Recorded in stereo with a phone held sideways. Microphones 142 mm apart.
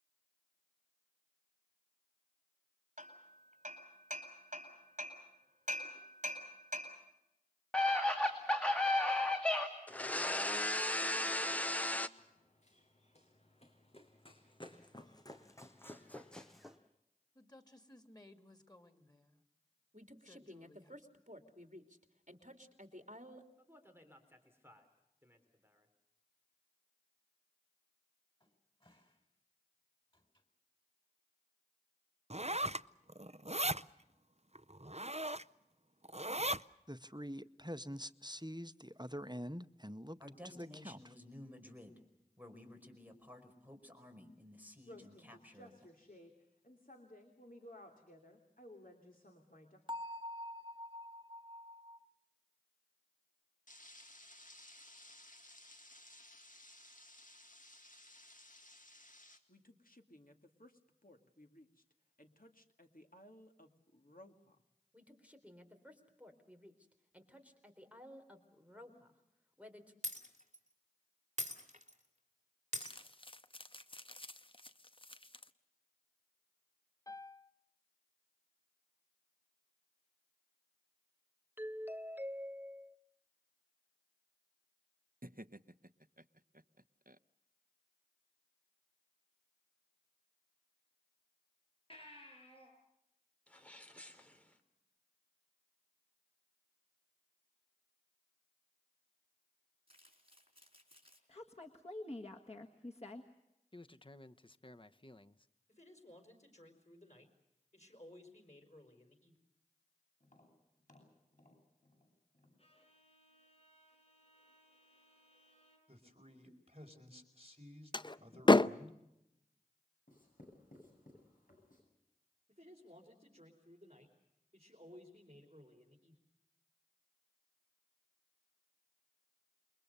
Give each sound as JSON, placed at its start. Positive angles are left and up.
{"t": 3.0, "sound": "hammering", "side_deg": -60, "distance_m": 4.5}
{"t": 7.7, "sound": "a scream", "side_deg": 5, "distance_m": 2.5}
{"t": 9.9, "sound": "a blender", "side_deg": 10, "distance_m": 0.8}
{"t": 12.2, "sound": "running footsteps", "side_deg": 55, "distance_m": 5.0}
{"t": 17.4, "sound": "a woman speaking", "side_deg": 25, "distance_m": 2.0}
{"t": 19.9, "sound": "a woman speaking", "side_deg": -60, "distance_m": 3.0}
{"t": 23.6, "sound": "a man speaking", "side_deg": -15, "distance_m": 3.0}
{"t": 28.4, "sound": "a cupboard door", "side_deg": 40, "distance_m": 3.5}
{"t": 32.3, "sound": "a zipper", "side_deg": -50, "distance_m": 0.5}
{"t": 36.9, "sound": "a man speaking", "side_deg": -30, "distance_m": 0.7}
{"t": 40.2, "sound": "a man speaking", "side_deg": -10, "distance_m": 5.0}
{"t": 44.9, "sound": "a woman speaking", "side_deg": 80, "distance_m": 3.0}
{"t": 49.9, "sound": "a bell", "side_deg": -35, "distance_m": 1.2}
{"t": 53.7, "sound": "frying", "side_deg": 65, "distance_m": 2.0}
{"t": 59.5, "sound": "a woman speaking", "side_deg": 80, "distance_m": 2.5}
{"t": 64.9, "sound": "a woman speaking", "side_deg": -10, "distance_m": 4.0}
{"t": 70.0, "sound": "breaking glass", "side_deg": -55, "distance_m": 3.0}
{"t": 72.8, "sound": "crumpling", "side_deg": 40, "distance_m": 0.9}
{"t": 77.1, "sound": "a piano", "side_deg": 25, "distance_m": 0.8}
{"t": 81.6, "sound": "a doorbell", "side_deg": -15, "distance_m": 0.6}
{"t": 85.2, "sound": "laughter", "side_deg": -80, "distance_m": 0.6}
{"t": 91.9, "sound": "a baby crying", "side_deg": 40, "distance_m": 7.5}
{"t": 93.5, "sound": "a sneeze", "side_deg": 10, "distance_m": 3.5}
{"t": 99.9, "sound": "crumpling", "side_deg": -40, "distance_m": 5.0}
{"t": 101.3, "sound": "a woman speaking", "side_deg": 45, "distance_m": 1.6}
{"t": 103.7, "sound": "a man speaking", "side_deg": 35, "distance_m": 0.9}
{"t": 105.7, "sound": "a man speaking", "side_deg": 55, "distance_m": 5.5}
{"t": 110.2, "sound": "tapping", "side_deg": 65, "distance_m": 9.5}
{"t": 112.6, "sound": "a violin", "side_deg": 45, "distance_m": 7.5}
{"t": 115.9, "sound": "a man speaking", "side_deg": -45, "distance_m": 5.0}
{"t": 117.9, "sound": "a door slam", "side_deg": 35, "distance_m": 0.5}
{"t": 120.1, "sound": "writing", "side_deg": 70, "distance_m": 8.5}
{"t": 122.5, "sound": "a man speaking", "side_deg": -45, "distance_m": 4.5}